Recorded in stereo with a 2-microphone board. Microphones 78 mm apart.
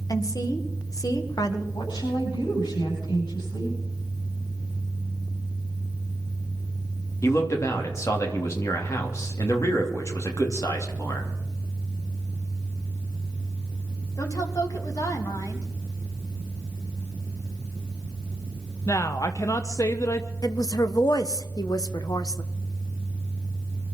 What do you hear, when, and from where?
0.1 s a woman speaking: 50° left (ahead or behind), 1.9 m
1.7 s a woman speaking: 80° left, 9 m
7.2 s a man speaking: 40° left (ahead or behind), 3 m
14.2 s a woman speaking: 50° left (ahead or behind), 2.5 m
18.9 s a woman speaking: 40° left (ahead or behind), 0.7 m
20.4 s a woman speaking: 50° left (ahead or behind), 1.0 m